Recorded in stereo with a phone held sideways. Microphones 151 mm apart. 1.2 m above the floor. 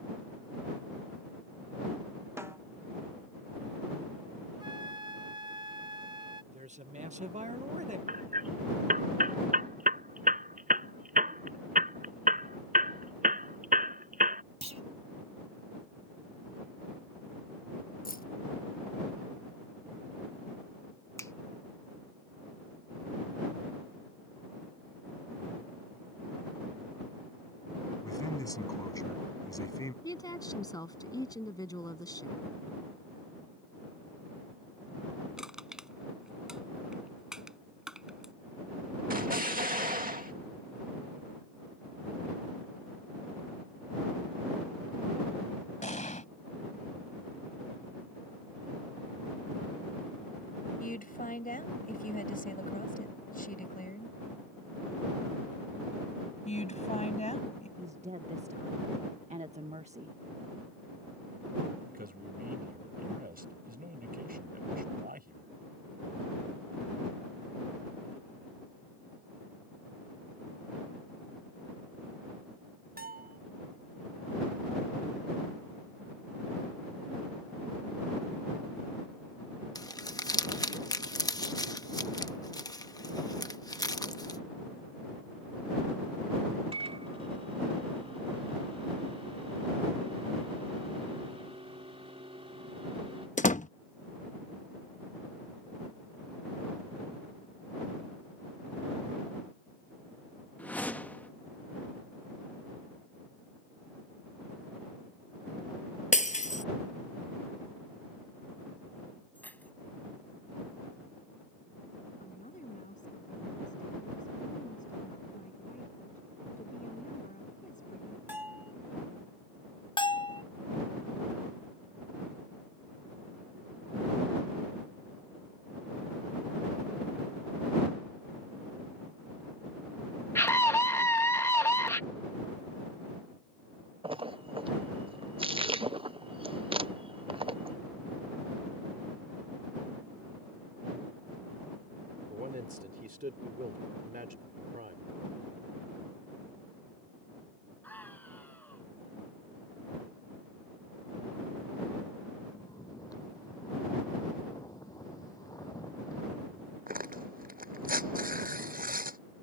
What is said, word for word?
There's a massive iron ore there. Within this enclosure is a female. He attached himself to each individual of the ship. You'd find out if you had to sail across it, she declared. You'd find out? It was dead this time, and it's a mercy. Because we remain here and rest is no indication that we should die here. He stood bewildered, imagining the crime.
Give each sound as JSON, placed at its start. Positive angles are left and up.
{"t": 2.4, "sound": "a snare drum", "side_deg": -15}
{"t": 4.6, "sound": "a flute", "side_deg": -30}
{"t": 6.5, "sound": "a man speaking", "side_deg": -50}
{"t": 8.1, "sound": "hammering", "side_deg": -65}
{"t": 14.6, "sound": "a clunk", "side_deg": -45}
{"t": 18.1, "sound": "keys jangling", "side_deg": 70}
{"t": 21.2, "sound": "a finger snap", "side_deg": 20}
{"t": 28.0, "sound": "a man speaking", "side_deg": 25}
{"t": 30.0, "sound": "a woman speaking", "side_deg": 25}
{"t": 35.4, "sound": "crushing", "side_deg": -5}
{"t": 39.1, "sound": "an explosion", "side_deg": -70}
{"t": 45.8, "sound": "an explosion", "side_deg": 55}
{"t": 50.8, "sound": "a woman speaking", "side_deg": 70}
{"t": 56.5, "sound": "a woman speaking", "side_deg": 50}
{"t": 57.8, "sound": "a woman speaking", "side_deg": -50}
{"t": 61.9, "sound": "a man speaking", "side_deg": -80}
{"t": 73.0, "sound": "a bell", "side_deg": -75}
{"t": 79.8, "sound": "crumpling", "side_deg": 25}
{"t": 86.7, "sound": "a microwave", "side_deg": -40}
{"t": 93.4, "sound": "a door slam", "side_deg": 55}
{"t": 100.6, "sound": "a whoosh", "side_deg": 10}
{"t": 106.1, "sound": "breaking glass", "side_deg": 55}
{"t": 109.3, "sound": "keys jangling", "side_deg": 10}
{"t": 112.2, "sound": "a woman speaking", "side_deg": 55}
{"t": 118.3, "sound": "a bell", "side_deg": -15}
{"t": 120.0, "sound": "a bell", "side_deg": 35}
{"t": 130.3, "sound": "a scream", "side_deg": 15}
{"t": 134.0, "sound": "a splash", "side_deg": -35}
{"t": 142.3, "sound": "a man speaking", "side_deg": -70}
{"t": 147.8, "sound": "a scream", "side_deg": 10}
{"t": 152.5, "sound": "snoring", "side_deg": 25}
{"t": 156.9, "sound": "tearing paper", "side_deg": -70}